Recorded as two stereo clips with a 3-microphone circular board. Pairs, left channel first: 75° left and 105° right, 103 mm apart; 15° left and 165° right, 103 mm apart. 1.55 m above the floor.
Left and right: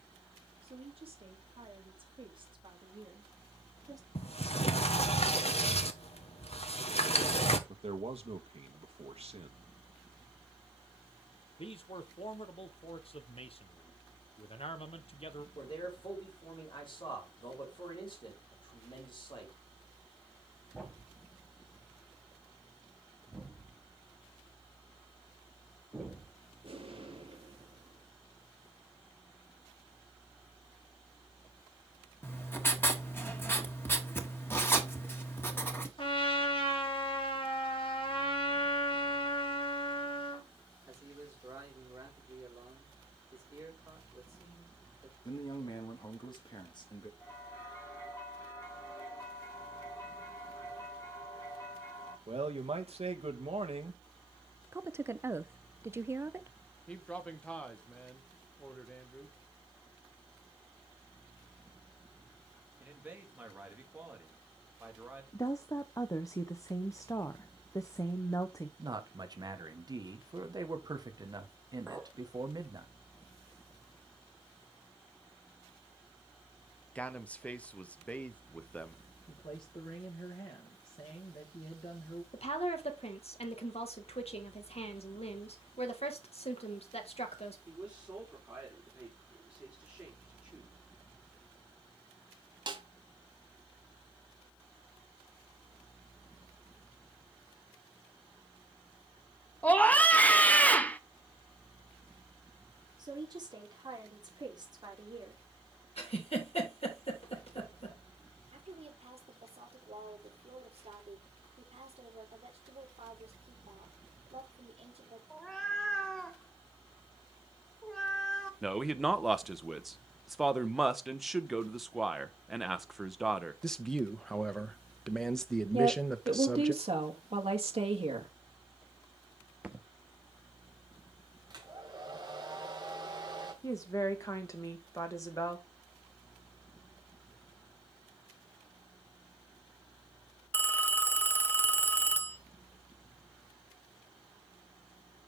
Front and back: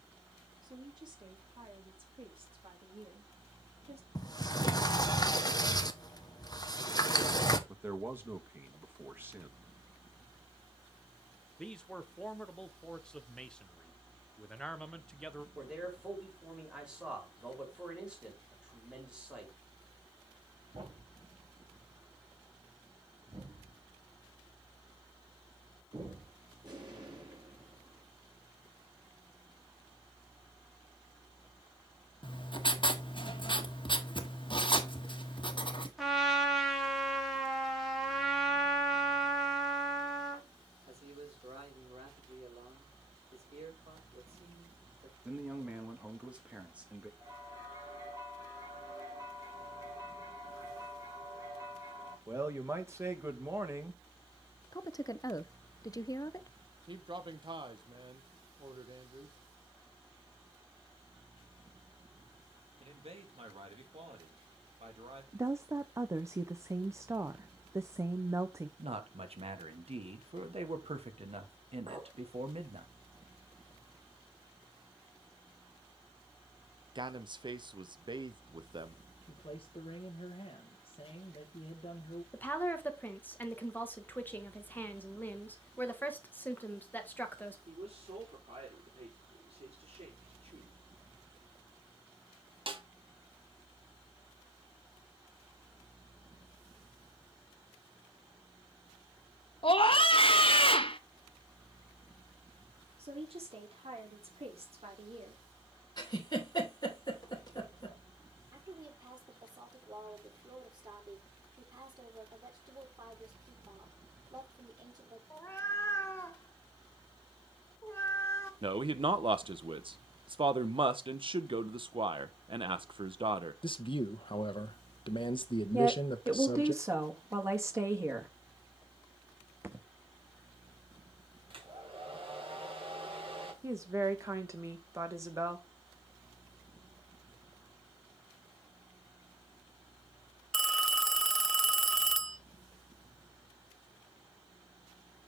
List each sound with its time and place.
0.6 s a woman speaking: 120° right, 3.5 m; by 4.0 s 160° right, 2.5 m
4.2 s a sliding door: 65° left, 1.0 m
7.7 s a man speaking: 95° right, 1.5 m
11.6 s a man speaking: 100° left, 1.0 m
15.6 s a man speaking: 115° left, 4 m
20.7 s a thud: 165° left, 3.5 m
26.6 s an explosion: 120° right, 4 m
32.2 s writing: 15° left, 1.4 m
36.0 s a trumpet: 105° left, 2 m
40.9 s a man speaking: 165° right, 5 m
45.2 s a man speaking: 120° left, 1.7 m
47.2 s a bell: 135° left, 3 m
52.3 s a man speaking: 105° right, 1.4 m
54.7 s a woman speaking: 40° right, 0.6 m
56.9 s a man speaking: 155° left, 1.3 m
62.8 s a man speaking: 175° right, 2.5 m
65.3 s a woman speaking: 135° left, 0.7 m
68.8 s a man speaking: 155° right, 1.5 m
71.9 s a clink: 170° left, 3.5 m
77.0 s a man speaking: 155° left, 0.9 m
79.3 s a man speaking: 45° left, 1.6 m
82.3 s a woman speaking: 90° left, 1.8 m
87.7 s a man speaking: straight behind, 4 m
92.7 s a snare drum: 140° right, 1.7 m
99.6 s a scream: straight ahead, 0.6 m
103.0 s a woman speaking: 150° right, 3.5 m
106.0 s a giggle: 65° left, 3 m
108.5 s a woman speaking: 115° right, 4 m
115.3 s a cat meowing: 5° right, 1.3 m
118.6 s a man speaking: 170° left, 0.9 m
123.6 s a man speaking: 10° right, 0.9 m
125.7 s a woman speaking: 105° right, 1.9 m
129.6 s a thud: 160° right, 1.0 m
131.5 s a hair dryer: 150° right, 3 m
133.6 s a woman speaking: 135° left, 1.6 m
140.5 s a phone ringing: 100° left, 0.8 m